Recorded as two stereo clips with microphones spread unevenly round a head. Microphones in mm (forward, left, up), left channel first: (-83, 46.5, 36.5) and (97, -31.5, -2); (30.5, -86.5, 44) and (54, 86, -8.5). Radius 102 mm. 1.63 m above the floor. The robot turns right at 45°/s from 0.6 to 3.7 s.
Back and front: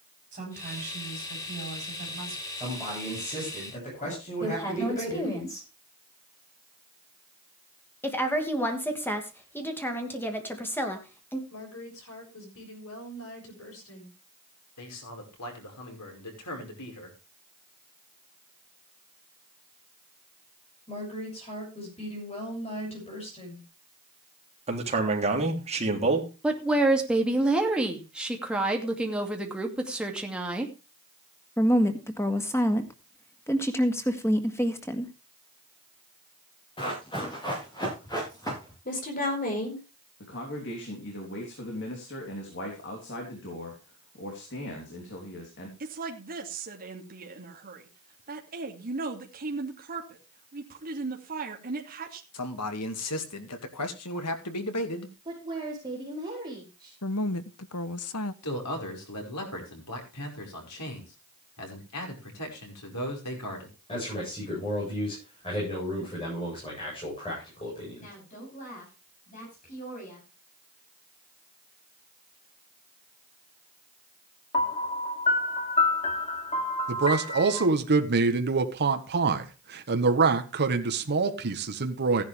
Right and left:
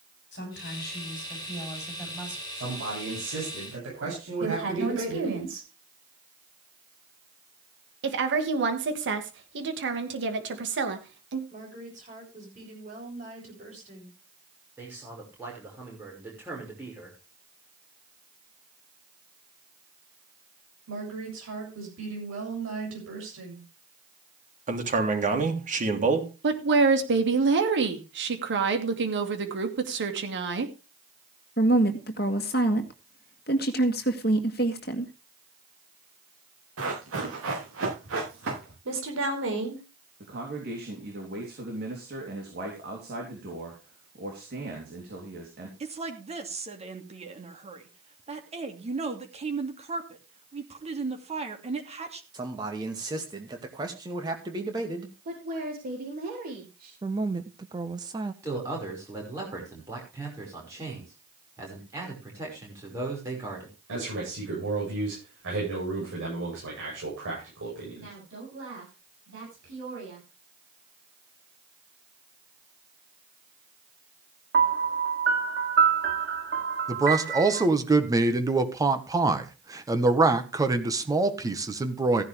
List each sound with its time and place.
0.3 s a woman speaking: 75° right, 8.5 m; by 2.5 s 10° left, 8.5 m
2.6 s a man speaking: 50° left, 8 m; by 5.4 s 105° left, 8 m
4.4 s a woman speaking: 85° left, 7 m
8.0 s a woman speaking: 75° left, 2.5 m
11.5 s a woman speaking: 140° left, 8 m
14.8 s a man speaking: 165° left, 5.5 m
20.9 s a woman speaking: 95° left, 7.5 m
24.7 s a man speaking: 35° left, 3.5 m
26.4 s a woman speaking: 65° left, 2.5 m
31.6 s a woman speaking: 130° right, 1.6 m
36.8 s running footsteps: 95° left, 8.5 m; by 38.8 s 85° left, 9 m
38.9 s a woman speaking: 110° left, 5 m
40.2 s a man speaking: 125° left, 3.5 m
45.8 s a woman speaking: 25° left, 2.5 m
52.3 s a man speaking: 155° left, 2.5 m
55.2 s a woman speaking: 45° left, 4 m
57.0 s a woman speaking: 155° left, 1.1 m
58.4 s a man speaking: 160° left, 5.5 m
63.9 s a man speaking: 95° left, 10 m
68.0 s a woman speaking: 105° left, 9 m
74.5 s a piano: 125° left, 1.4 m
76.9 s a man speaking: 15° left, 1.6 m